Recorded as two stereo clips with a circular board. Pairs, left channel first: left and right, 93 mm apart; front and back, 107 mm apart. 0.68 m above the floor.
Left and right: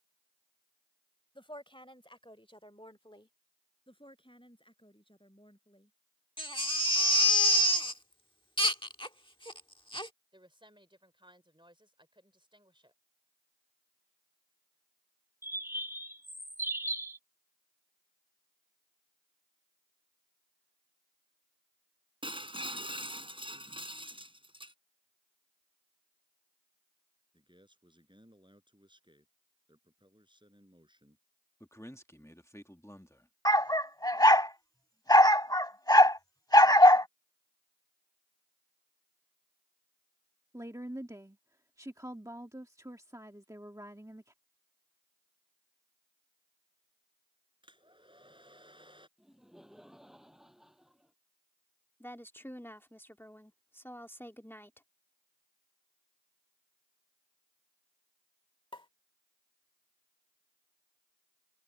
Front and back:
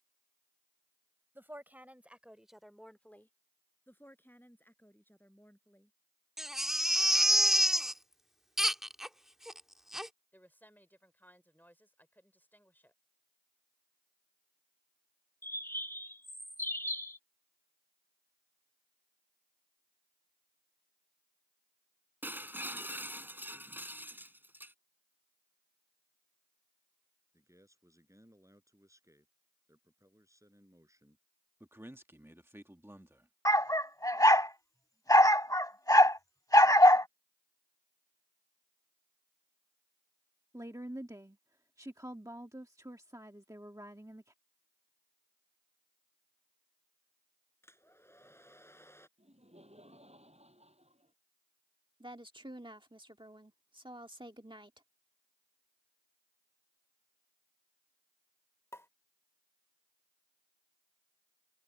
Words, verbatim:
The four cannons echoed each other mournfully. The four cannons echoed each other mournfully. There were so many different kinds of noises, I couldn't distinguish it. The gas was again allowed to escape, their propellers set in motion, but Kerensky made a fatal blunder. Later in the day, she called Baldos to her side as they were riding in the carriage. That is true enough, Mister Berwin, so I'll say good night.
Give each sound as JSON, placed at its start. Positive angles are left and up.
{"t": 1.4, "sound": "a woman speaking", "azimuth_deg": 110}
{"t": 3.9, "sound": "a woman speaking", "azimuth_deg": 70}
{"t": 6.4, "sound": "a baby crying", "azimuth_deg": 95}
{"t": 10.3, "sound": "a woman speaking", "azimuth_deg": -70}
{"t": 15.4, "sound": "a bird", "azimuth_deg": -50}
{"t": 22.2, "sound": "breaking glass", "azimuth_deg": -110}
{"t": 27.3, "sound": "a man speaking", "azimuth_deg": -120}
{"t": 31.6, "sound": "a man speaking", "azimuth_deg": 125}
{"t": 33.5, "sound": "a dog barking", "azimuth_deg": 50}
{"t": 40.5, "sound": "a woman speaking", "azimuth_deg": -130}
{"t": 47.6, "sound": "a hair dryer", "azimuth_deg": -65}
{"t": 49.2, "sound": "laughter", "azimuth_deg": -175}
{"t": 52.0, "sound": "a woman speaking", "azimuth_deg": 150}
{"t": 58.7, "sound": "a pop", "azimuth_deg": 65}